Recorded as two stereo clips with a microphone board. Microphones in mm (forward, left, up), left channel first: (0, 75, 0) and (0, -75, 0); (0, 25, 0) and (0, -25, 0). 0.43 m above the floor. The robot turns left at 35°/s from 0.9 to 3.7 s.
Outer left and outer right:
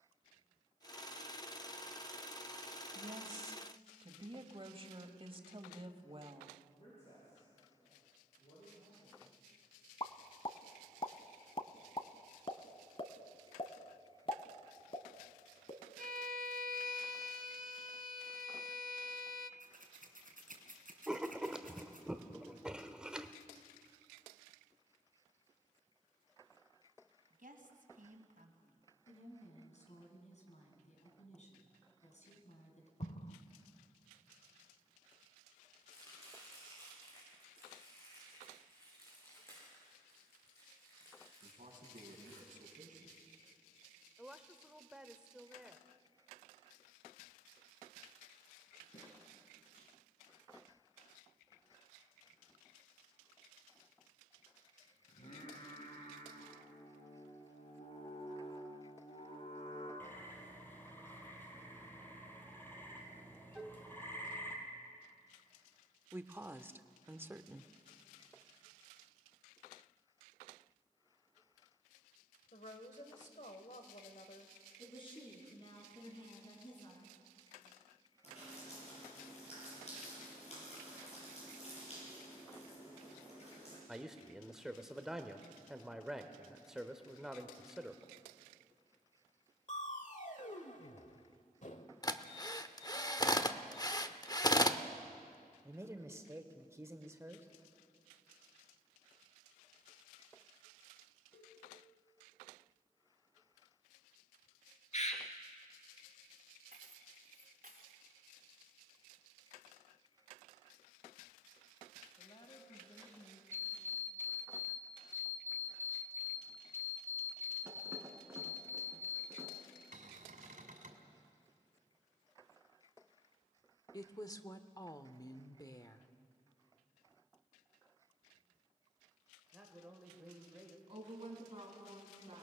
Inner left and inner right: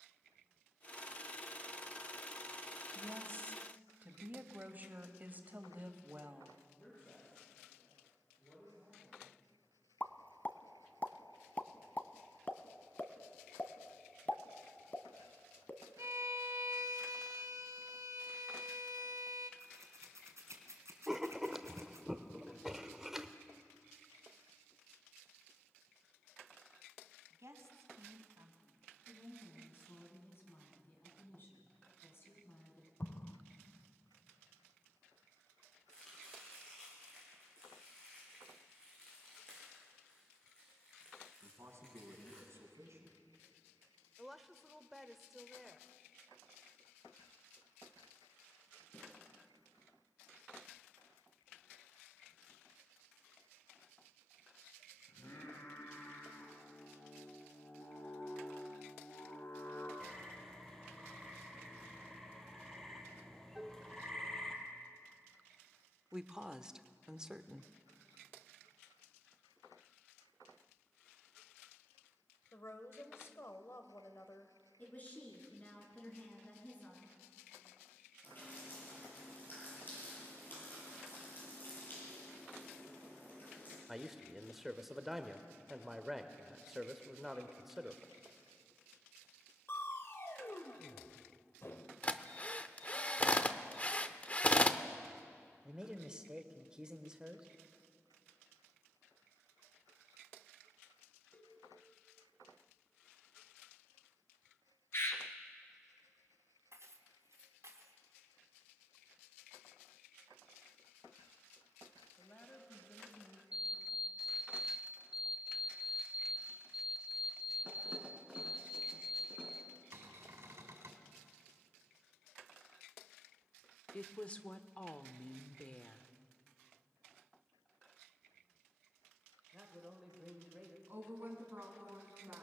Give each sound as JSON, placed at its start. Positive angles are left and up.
{"t": 3.0, "sound": "a woman speaking", "side_deg": -60, "distance_m": 1.7}
{"t": 6.8, "sound": "a man speaking", "side_deg": 45, "distance_m": 8.0}
{"t": 10.0, "sound": "a pop", "side_deg": 35, "distance_m": 1.0}
{"t": 16.0, "sound": "a violin", "side_deg": -70, "distance_m": 0.6}
{"t": 19.6, "sound": "scissors", "side_deg": -70, "distance_m": 2.5}
{"t": 21.1, "sound": "writing", "side_deg": -5, "distance_m": 0.9}
{"t": 27.3, "sound": "a woman speaking", "side_deg": -70, "distance_m": 3.0}
{"t": 29.1, "sound": "a woman speaking", "side_deg": 50, "distance_m": 4.5}
{"t": 33.0, "sound": "an explosion", "side_deg": 50, "distance_m": 0.9}
{"t": 35.9, "sound": "chopping", "side_deg": 20, "distance_m": 8.0}
{"t": 41.4, "sound": "a man speaking", "side_deg": -60, "distance_m": 4.5}
{"t": 44.2, "sound": "a woman speaking", "side_deg": -5, "distance_m": 1.1}
{"t": 48.9, "sound": "a snare drum", "side_deg": 50, "distance_m": 8.5}
{"t": 55.1, "sound": "singing", "side_deg": 55, "distance_m": 8.0}
{"t": 60.0, "sound": "a bird", "side_deg": 15, "distance_m": 3.0}
{"t": 63.5, "sound": "dishes clattering", "side_deg": -5, "distance_m": 1.8}
{"t": 66.1, "sound": "a woman speaking", "side_deg": -15, "distance_m": 0.7}
{"t": 72.5, "sound": "a woman speaking", "side_deg": 55, "distance_m": 1.8}
{"t": 74.8, "sound": "a woman speaking", "side_deg": 35, "distance_m": 4.5}
{"t": 78.2, "sound": "dripping", "side_deg": 45, "distance_m": 9.0}
{"t": 83.9, "sound": "a man speaking", "side_deg": -5, "distance_m": 1.0}
{"t": 89.7, "sound": "crushing", "side_deg": 55, "distance_m": 1.3}
{"t": 92.0, "sound": "a drill", "side_deg": 25, "distance_m": 0.8}
{"t": 95.6, "sound": "a man speaking", "side_deg": -20, "distance_m": 1.4}
{"t": 101.3, "sound": "a cowbell", "side_deg": 40, "distance_m": 3.0}
{"t": 104.9, "sound": "a bird", "side_deg": 50, "distance_m": 2.0}
{"t": 106.7, "sound": "keys jangling", "side_deg": -70, "distance_m": 1.8}
{"t": 112.2, "sound": "a woman speaking", "side_deg": 40, "distance_m": 2.5}
{"t": 113.5, "sound": "an alarm clock", "side_deg": -15, "distance_m": 3.0}
{"t": 119.9, "sound": "a cupboard door", "side_deg": -60, "distance_m": 2.5}
{"t": 123.9, "sound": "a woman speaking", "side_deg": 25, "distance_m": 0.9}
{"t": 129.5, "sound": "a man speaking", "side_deg": -10, "distance_m": 2.0}
{"t": 130.9, "sound": "a woman speaking", "side_deg": -40, "distance_m": 4.0}